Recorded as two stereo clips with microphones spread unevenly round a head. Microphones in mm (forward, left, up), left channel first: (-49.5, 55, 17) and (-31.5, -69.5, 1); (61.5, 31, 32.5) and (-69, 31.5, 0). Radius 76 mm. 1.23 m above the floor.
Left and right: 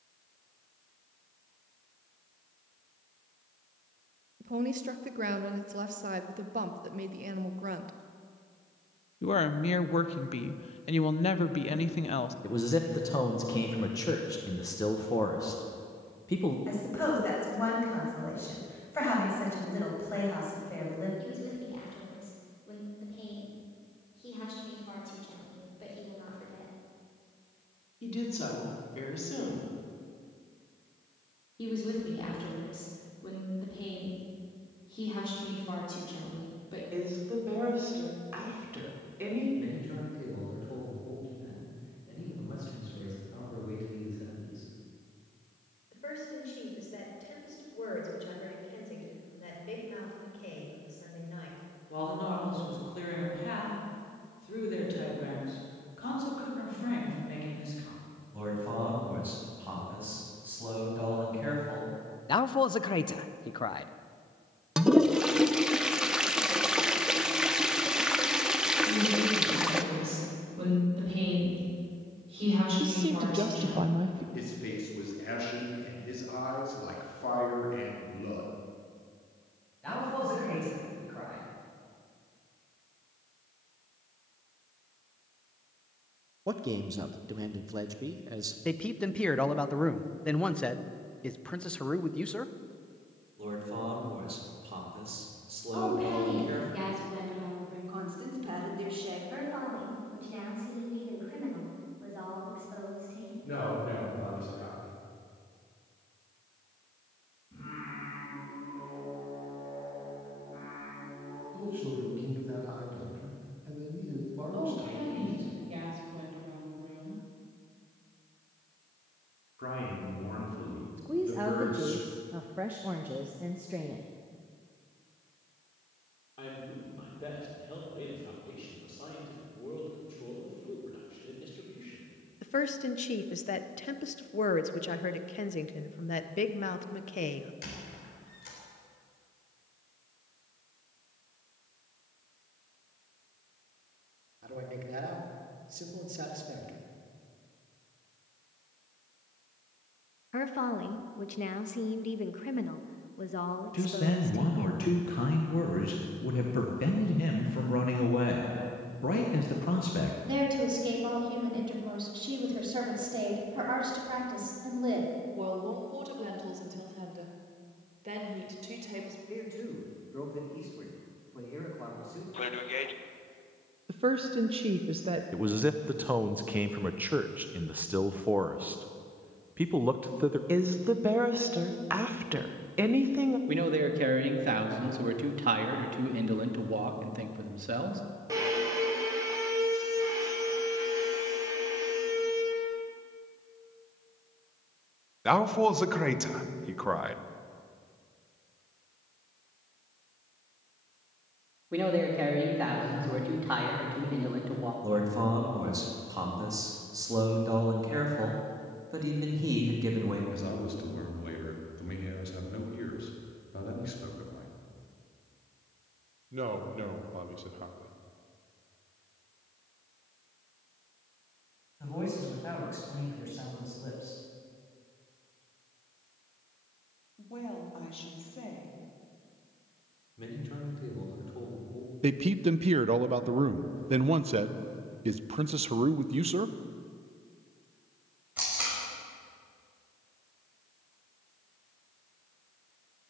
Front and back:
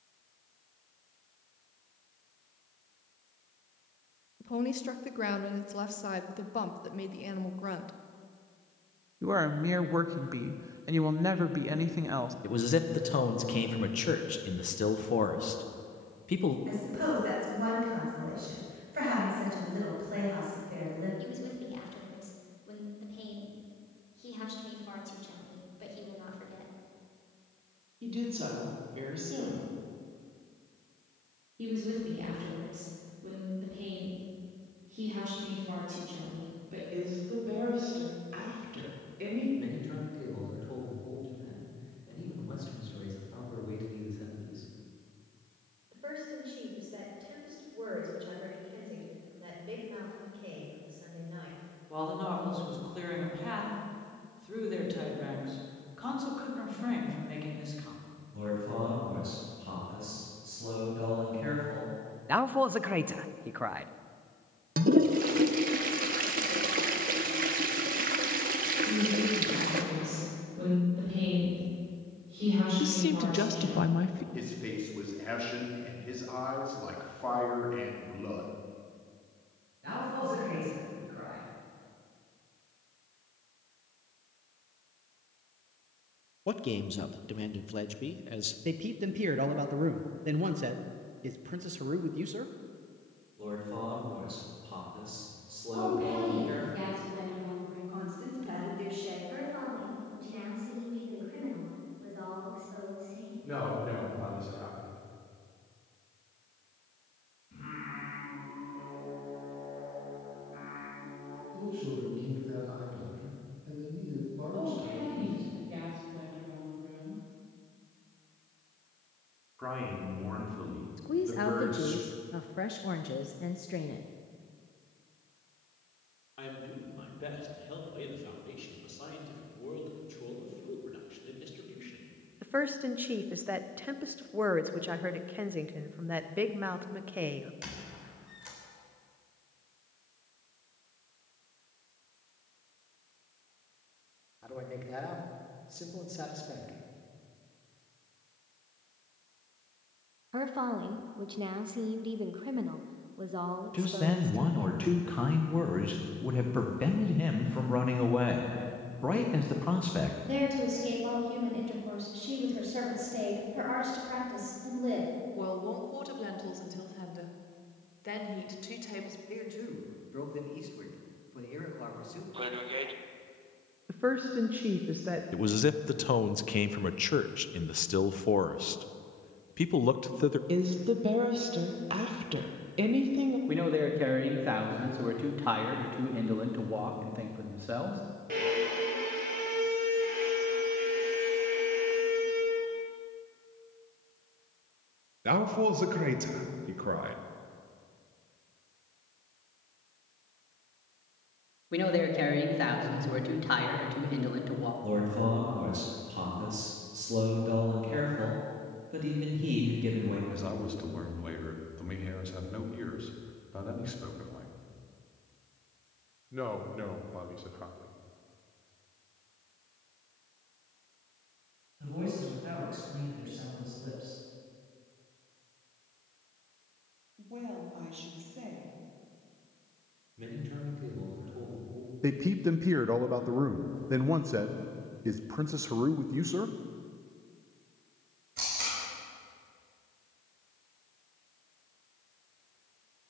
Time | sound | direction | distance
4.4 | a woman speaking | 45° right | 0.8 m
9.2 | a woman speaking | 130° left | 0.7 m
12.4 | a man speaking | 30° left | 1.1 m
16.7 | a woman speaking | 170° left | 6 m
21.2 | a woman speaking | 40° left | 4.5 m
28.0 | a woman speaking | 135° left | 4 m
31.6 | a woman speaking | 150° left | 3 m
36.9 | a woman speaking | 155° right | 4.5 m
39.6 | a man speaking | 55° left | 5.5 m
45.9 | a woman speaking | 130° left | 5.5 m
51.9 | a man speaking | 90° left | 4 m
58.3 | a man speaking | 160° right | 7.5 m
62.3 | a man speaking | 135° left | 0.6 m
64.8 | a toilet flushing | 175° right | 0.8 m
68.8 | a woman speaking | 125° right | 7 m
72.8 | a woman speaking | 20° right | 0.6 m
74.3 | a man speaking | 80° left | 2.5 m
79.8 | a man speaking | straight behind | 6.5 m
86.5 | a man speaking | 40° right | 0.7 m
88.7 | a man speaking | 175° right | 0.8 m
93.4 | a man speaking | 120° right | 3.5 m
95.7 | a woman speaking | 170° right | 4.5 m
97.9 | a woman speaking | 130° right | 3.5 m
99.3 | a woman speaking | 155° right | 8 m
103.4 | a man speaking | 85° left | 4.5 m
107.5 | singing | 30° left | 7 m
111.5 | a man speaking | 155° right | 7.5 m
114.5 | a woman speaking | 120° right | 6.5 m
119.6 | a man speaking | 90° left | 4 m
121.0 | a woman speaking | 5° right | 0.8 m
126.4 | a man speaking | 35° left | 3.5 m
132.4 | a woman speaking | 115° left | 0.8 m
137.6 | a squeak | 95° left | 4 m
144.4 | a man speaking | 90° right | 2.5 m
150.3 | a woman speaking | 125° left | 1.1 m
153.7 | a man speaking | 85° left | 1.1 m
160.2 | a woman speaking | 135° right | 3.5 m
165.4 | a woman speaking | 35° right | 1.9 m
169.3 | a man speaking | 25° left | 2.5 m
172.3 | a man speaking | 130° left | 1.2 m
173.9 | a woman speaking | 110° right | 0.7 m
175.3 | a man speaking | 15° right | 0.7 m
180.5 | a woman speaking | 150° right | 1.0 m
183.5 | a man speaking | 100° right | 1.5 m
188.3 | a violin | 145° right | 3 m
195.2 | a man speaking | 165° right | 0.9 m
201.7 | a man speaking | straight ahead | 2.5 m
204.8 | a man speaking | 145° right | 2 m
210.3 | a man speaking | 80° left | 2.5 m
216.3 | a man speaking | 105° right | 1.3 m
221.8 | a man speaking | 170° left | 6.5 m
227.2 | a woman speaking | 145° left | 2.5 m
230.2 | a man speaking | 145° left | 4 m
232.0 | a man speaking | 115° right | 0.6 m
238.4 | tape being pulled | 160° right | 6 m